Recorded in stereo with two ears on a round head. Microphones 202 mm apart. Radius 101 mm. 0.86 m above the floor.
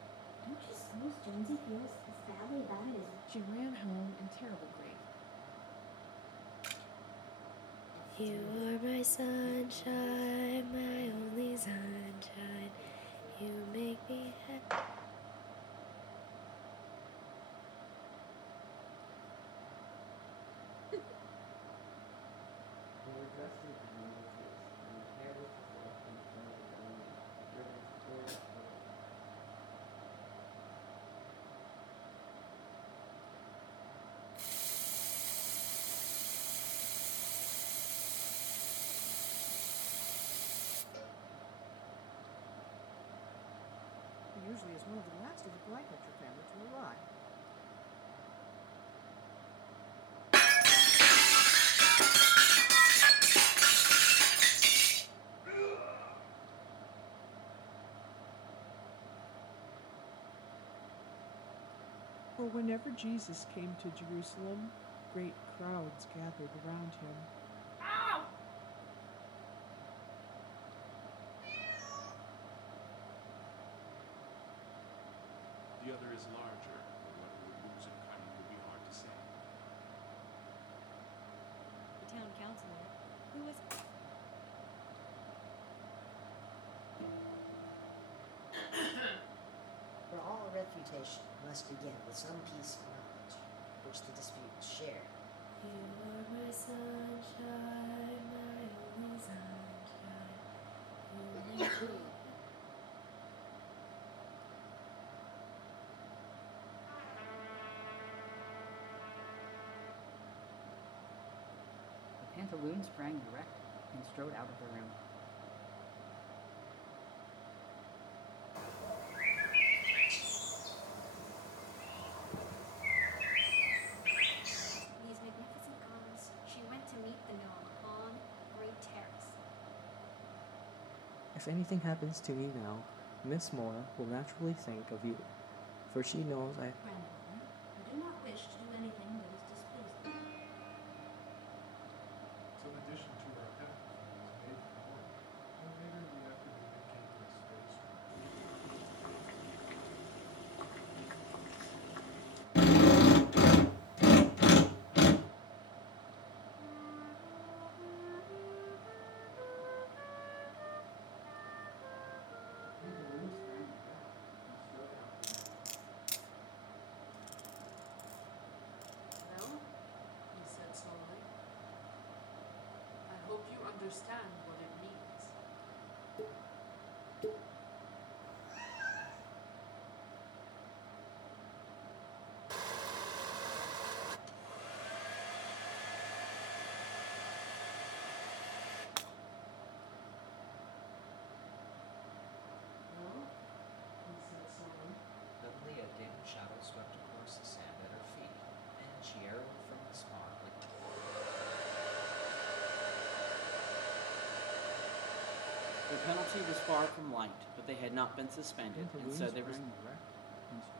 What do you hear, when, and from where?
0.4 s a woman speaking: 40° left (ahead or behind), 2 m; by 3.2 s 70° left (ahead or behind), 3 m
3.3 s a woman speaking: 40° left (ahead or behind), 1.4 m
6.2 s a camera shutter: 50° right (ahead or behind), 2.5 m
8.0 s singing: 30° left (ahead or behind), 0.6 m
14.7 s a gunshot: 5° right (ahead or behind), 0.6 m
20.9 s a giggle: 40° right (ahead or behind), 0.5 m
23.0 s a man speaking: 50° left (ahead or behind), 5 m
28.3 s a snare drum: 55° left (ahead or behind), 2 m
34.4 s a running tap: 45° right (ahead or behind), 1.1 m
40.9 s a cowbell: 45° left (ahead or behind), 4 m
44.4 s a man speaking: 10° left (ahead or behind), 0.8 m
50.3 s breaking glass: 45° right (ahead or behind), 0.8 m
55.4 s a scream: 55° left (ahead or behind), 9 m
62.4 s a woman speaking: 30° left (ahead or behind), 0.5 m
67.8 s a shout: 5° left (ahead or behind), 1.8 m
71.4 s a cat meowing: 15° right (ahead or behind), 3 m
75.8 s a man speaking: 65° left (ahead or behind), 2 m
82.0 s a woman speaking: 30° left (ahead or behind), 0.6 m
83.7 s a gunshot: 10° left (ahead or behind), 0.9 m
87.0 s a guitar: 60° left (ahead or behind), 8.5 m
88.5 s throat clearing: 75° left (ahead or behind), 9.5 m
90.1 s a man speaking: 20° left (ahead or behind), 3.5 m
95.4 s singing: 65° left (ahead or behind), 4.5 m
101.3 s a sneeze: 20° left (ahead or behind), 2 m
106.9 s a trumpet: 65° left (ahead or behind), 7 m
112.2 s a man speaking: 5° right (ahead or behind), 1.4 m
118.5 s a bird: 45° left (ahead or behind), 2.5 m
125.0 s a woman speaking: 75° left (ahead or behind), 3 m
131.3 s a man speaking: 15° left (ahead or behind), 0.6 m
136.8 s a woman speaking: 70° left (ahead or behind), 6 m
140.0 s a piano: 55° left (ahead or behind), 3.5 m
142.6 s a man speaking: 70° left (ahead or behind), 4.5 m
148.1 s boiling: 55° left (ahead or behind), 1.2 m
152.6 s a drill: 50° left (ahead or behind), 0.8 m
156.6 s a flute: 10° right (ahead or behind), 1.5 m
162.7 s a man speaking: 80° left, 10 m
165.2 s cutlery clinking: 5° left (ahead or behind), 0.8 m
169.2 s a woman speaking: 60° left (ahead or behind), 3 m
176.2 s a pop: 40° left (ahead or behind), 2.0 m
178.2 s a cat meowing: 10° left (ahead or behind), 5.5 m
182.5 s crushing: 20° right (ahead or behind), 0.6 m
184.3 s a hair dryer: 65° left (ahead or behind), 3 m
189.0 s breaking glass: 75° right (ahead or behind), 1.2 m
192.9 s a woman speaking: 85° left, 5 m
195.4 s a man speaking: 45° left (ahead or behind), 3 m
200.6 s a hair dryer: 25° left (ahead or behind), 5.5 m
205.9 s a woman speaking: 30° right (ahead or behind), 1.5 m
208.6 s a man speaking: centre (ahead or behind), 0.6 m